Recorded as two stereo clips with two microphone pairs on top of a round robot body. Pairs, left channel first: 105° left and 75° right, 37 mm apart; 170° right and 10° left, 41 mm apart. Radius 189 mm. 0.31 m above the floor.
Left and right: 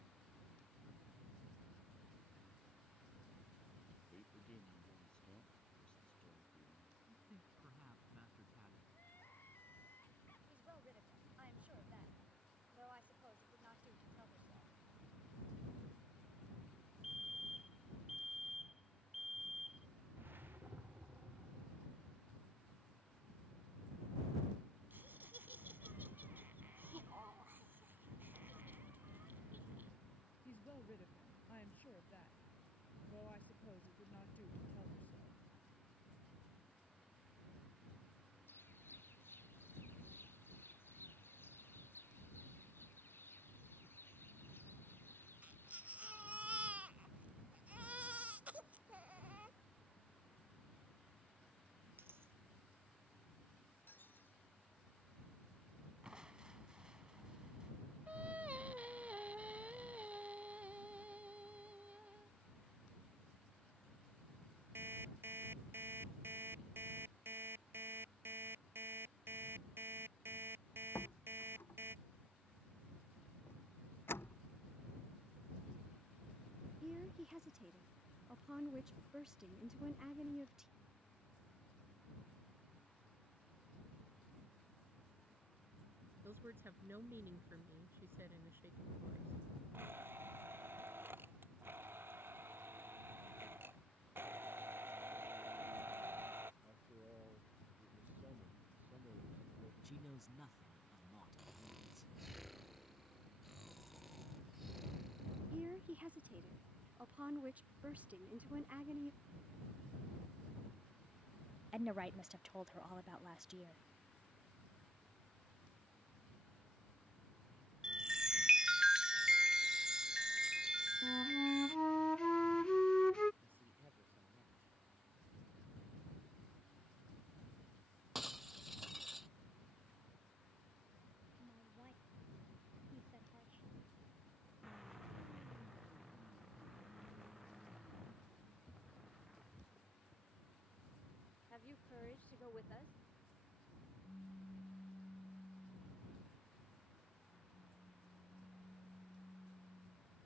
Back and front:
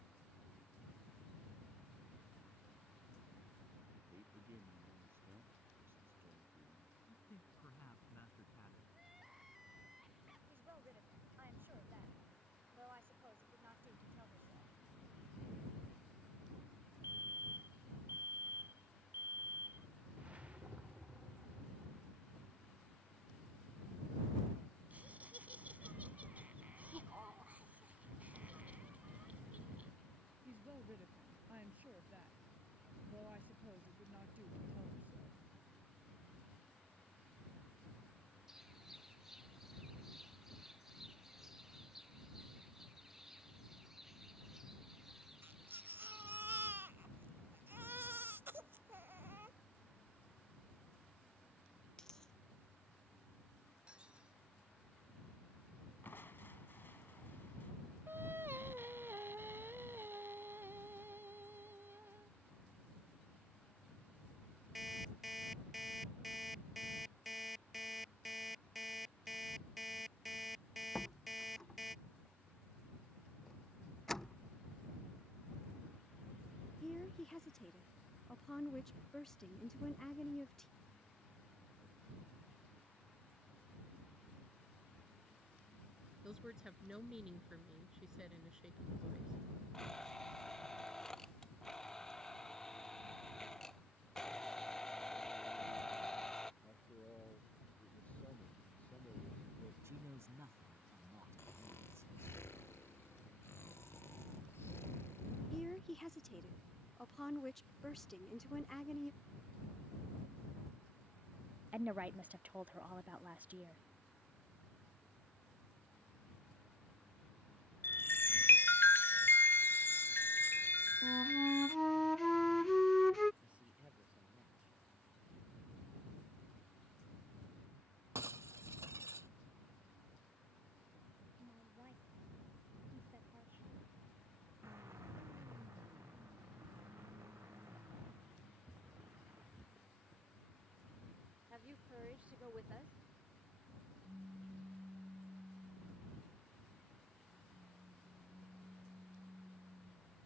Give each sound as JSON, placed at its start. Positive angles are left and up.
{"t": 4.1, "sound": "a man speaking", "azimuth_deg": 40}
{"t": 7.1, "sound": "a man speaking", "azimuth_deg": -140}
{"t": 8.9, "sound": "crying", "azimuth_deg": 90}
{"t": 10.5, "sound": "a woman speaking", "azimuth_deg": -25}
{"t": 17.0, "sound": "a fire alarm", "azimuth_deg": 5}
{"t": 20.2, "sound": "a whoosh", "azimuth_deg": -50}
{"t": 24.9, "sound": "laughter", "azimuth_deg": -45}
{"t": 30.4, "sound": "a woman speaking", "azimuth_deg": 60}
{"t": 38.5, "sound": "a bird", "azimuth_deg": 90}
{"t": 45.4, "sound": "a baby crying", "azimuth_deg": -25}
{"t": 52.0, "sound": "a dropped coin", "azimuth_deg": -90}
{"t": 53.9, "sound": "dishes clattering", "azimuth_deg": 75}
{"t": 56.0, "sound": "crushing", "azimuth_deg": -140}
{"t": 58.1, "sound": "singing", "azimuth_deg": -20}
{"t": 64.8, "sound": "an alarm clock", "azimuth_deg": -75}
{"t": 71.0, "sound": "a door slam", "azimuth_deg": 110}
{"t": 76.8, "sound": "a woman speaking", "azimuth_deg": -135}
{"t": 86.2, "sound": "a woman speaking", "azimuth_deg": -65}
{"t": 89.7, "sound": "a blender", "azimuth_deg": -90}
{"t": 96.6, "sound": "a man speaking", "azimuth_deg": -115}
{"t": 99.8, "sound": "a man speaking", "azimuth_deg": 15}
{"t": 101.4, "sound": "snoring", "azimuth_deg": -160}
{"t": 105.5, "sound": "a woman speaking", "azimuth_deg": -100}
{"t": 111.7, "sound": "a woman speaking", "azimuth_deg": -10}
{"t": 117.8, "sound": "a chime", "azimuth_deg": -145}
{"t": 121.0, "sound": "a flute", "azimuth_deg": 140}
{"t": 123.4, "sound": "a man speaking", "azimuth_deg": -50}
{"t": 128.2, "sound": "breaking glass", "azimuth_deg": 10}
{"t": 131.4, "sound": "a woman speaking", "azimuth_deg": -20}
{"t": 134.6, "sound": "a drill", "azimuth_deg": 10}
{"t": 141.5, "sound": "a woman speaking", "azimuth_deg": 70}
{"t": 144.0, "sound": "a pop", "azimuth_deg": 65}